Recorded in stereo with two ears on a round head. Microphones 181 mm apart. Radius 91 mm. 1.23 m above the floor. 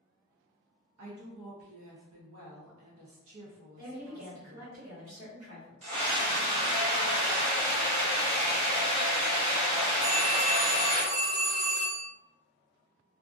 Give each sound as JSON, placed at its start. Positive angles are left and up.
{"t": 1.0, "sound": "a woman speaking", "side_deg": -85, "distance_m": 0.7}
{"t": 3.8, "sound": "a woman speaking", "side_deg": -80, "distance_m": 1.5}
{"t": 5.8, "sound": "a scream", "side_deg": -35, "distance_m": 1.8}
{"t": 10.0, "sound": "a phone ringing", "side_deg": -20, "distance_m": 1.0}